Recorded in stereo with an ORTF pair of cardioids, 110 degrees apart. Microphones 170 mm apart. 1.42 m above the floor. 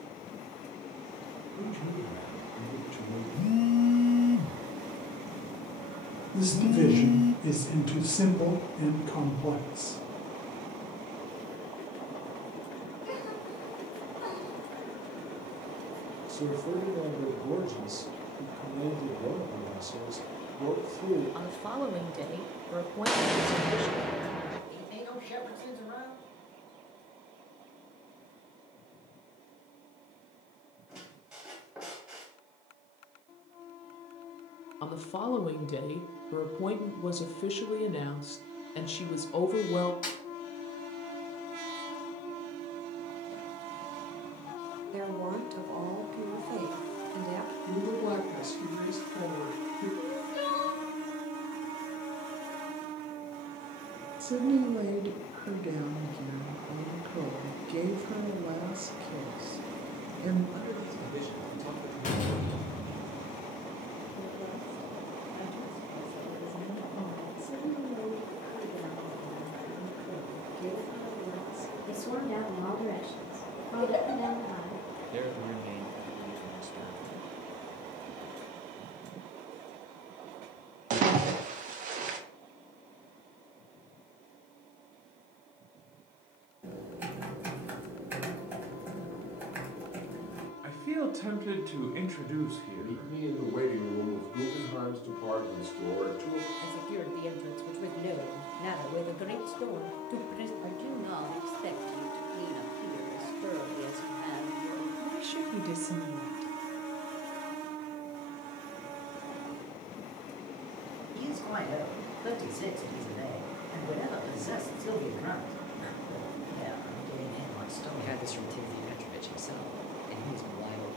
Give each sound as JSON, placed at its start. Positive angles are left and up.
{"t": 1.6, "sound": "a man speaking", "azimuth_deg": 35, "distance_m": 2.0}
{"t": 3.3, "sound": "a phone buzzing", "azimuth_deg": 60, "distance_m": 0.5}
{"t": 6.3, "sound": "a man speaking", "azimuth_deg": 25, "distance_m": 1.9}
{"t": 13.1, "sound": "a gasp", "azimuth_deg": 55, "distance_m": 1.1}
{"t": 16.3, "sound": "a man speaking", "azimuth_deg": -20, "distance_m": 1.0}
{"t": 21.4, "sound": "a woman speaking", "azimuth_deg": -5, "distance_m": 0.7}
{"t": 23.1, "sound": "an explosion", "azimuth_deg": 0, "distance_m": 0.6}
{"t": 24.7, "sound": "a man speaking", "azimuth_deg": 65, "distance_m": 2.5}
{"t": 30.9, "sound": "a squeak", "azimuth_deg": -5, "distance_m": 1.7}
{"t": 34.8, "sound": "a woman speaking", "azimuth_deg": 40, "distance_m": 0.5}
{"t": 40.0, "sound": "a snare drum", "azimuth_deg": 50, "distance_m": 2.0}
{"t": 44.9, "sound": "a woman speaking", "azimuth_deg": -60, "distance_m": 0.8}
{"t": 47.7, "sound": "a woman speaking", "azimuth_deg": 60, "distance_m": 1.7}
{"t": 50.0, "sound": "crying", "azimuth_deg": 55, "distance_m": 0.8}
{"t": 54.2, "sound": "a woman speaking", "azimuth_deg": -30, "distance_m": 0.9}
{"t": 60.5, "sound": "a man speaking", "azimuth_deg": -20, "distance_m": 1.4}
{"t": 62.0, "sound": "a door slam", "azimuth_deg": 50, "distance_m": 1.0}
{"t": 64.2, "sound": "a woman speaking", "azimuth_deg": 35, "distance_m": 1.6}
{"t": 67.4, "sound": "a woman speaking", "azimuth_deg": 15, "distance_m": 2.5}
{"t": 71.9, "sound": "a woman speaking", "azimuth_deg": 30, "distance_m": 1.3}
{"t": 73.8, "sound": "a giggle", "azimuth_deg": 45, "distance_m": 1.9}
{"t": 75.1, "sound": "a man speaking", "azimuth_deg": -50, "distance_m": 0.6}
{"t": 80.9, "sound": "a splash", "azimuth_deg": -50, "distance_m": 0.9}
{"t": 86.6, "sound": "typing on a keyboard", "azimuth_deg": -10, "distance_m": 1.6}
{"t": 90.6, "sound": "a man speaking", "azimuth_deg": -20, "distance_m": 1.0}
{"t": 92.8, "sound": "a man speaking", "azimuth_deg": 70, "distance_m": 1.8}
{"t": 96.6, "sound": "a woman speaking", "azimuth_deg": 55, "distance_m": 0.8}
{"t": 100.6, "sound": "a woman speaking", "azimuth_deg": -55, "distance_m": 0.7}
{"t": 105.0, "sound": "a woman speaking", "azimuth_deg": -40, "distance_m": 0.6}
{"t": 111.2, "sound": "a man speaking", "azimuth_deg": 25, "distance_m": 2.5}
{"t": 118.0, "sound": "a man speaking", "azimuth_deg": 65, "distance_m": 0.7}